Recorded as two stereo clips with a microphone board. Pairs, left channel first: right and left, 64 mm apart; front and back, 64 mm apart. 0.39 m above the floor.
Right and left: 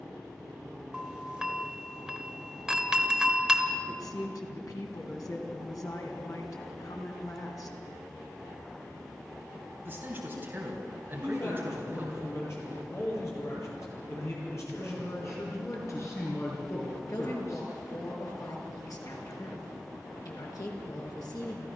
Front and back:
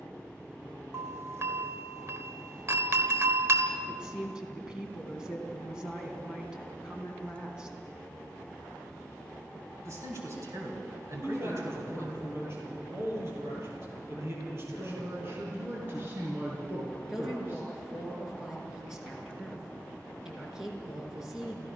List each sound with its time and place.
0.9 s a doorbell: 165° left, 1.7 m
3.9 s a woman speaking: 105° right, 4 m
9.8 s a man speaking: 145° left, 3 m
11.2 s a man speaking: 135° right, 9.5 m
14.6 s a man speaking: 130° right, 5 m
17.1 s a woman speaking: 100° right, 5 m